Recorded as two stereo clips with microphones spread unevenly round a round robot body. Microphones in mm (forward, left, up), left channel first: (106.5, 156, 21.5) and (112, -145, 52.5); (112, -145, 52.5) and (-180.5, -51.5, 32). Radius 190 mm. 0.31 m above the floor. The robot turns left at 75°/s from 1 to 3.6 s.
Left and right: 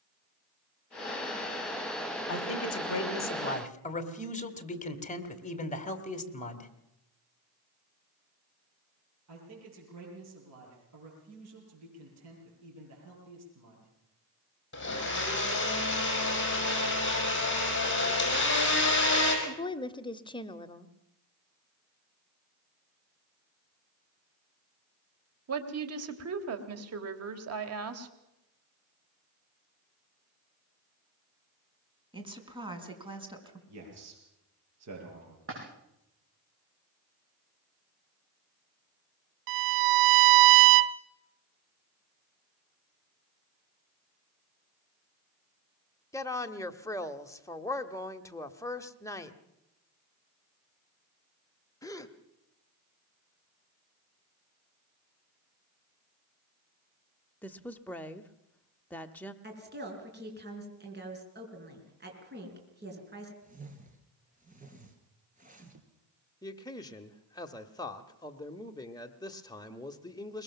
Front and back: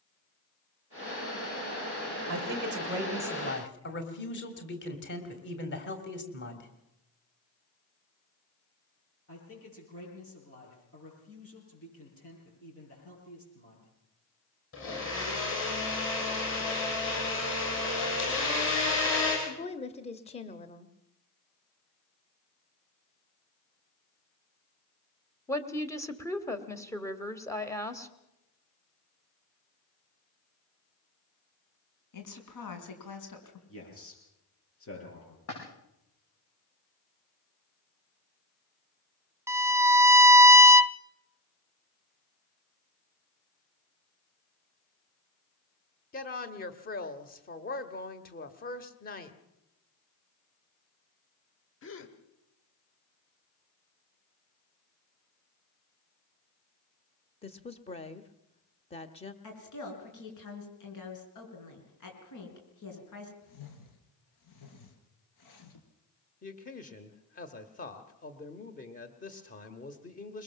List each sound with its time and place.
2.3 s a man speaking: 135° left, 2.5 m; by 6.7 s 35° left, 2.5 m
9.3 s a man speaking: 60° right, 9 m
14.7 s a blender: 40° left, 5.5 m
19.4 s a woman speaking: 40° left, 1.0 m
25.5 s a woman speaking: 100° right, 2 m
32.1 s a woman speaking: 15° right, 4 m
33.7 s a man speaking: 60° right, 9 m
35.5 s a splash: 45° right, 9 m
39.5 s a violin: 115° right, 0.5 m
46.1 s a woman speaking: 25° left, 1.3 m
51.8 s a gasp: 20° left, 1.3 m
57.4 s a woman speaking: 30° left, 0.9 m
59.4 s a woman speaking: 35° right, 5.5 m
63.4 s a whoosh: 25° right, 3.5 m
66.4 s a man speaking: 30° left, 1.2 m